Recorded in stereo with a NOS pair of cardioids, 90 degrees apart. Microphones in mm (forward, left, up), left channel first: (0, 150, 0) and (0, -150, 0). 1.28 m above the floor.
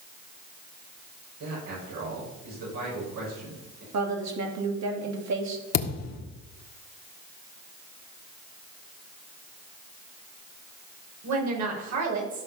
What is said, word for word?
That, after all, is the vital question. We hadden dus net benoemd hem in de face. When they're not harlots,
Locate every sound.
1.4 s a man speaking: 70° right, 7 m
3.9 s a woman speaking: 60° right, 3 m
5.7 s a thud: 55° left, 1.8 m
11.2 s a woman speaking: 65° right, 5 m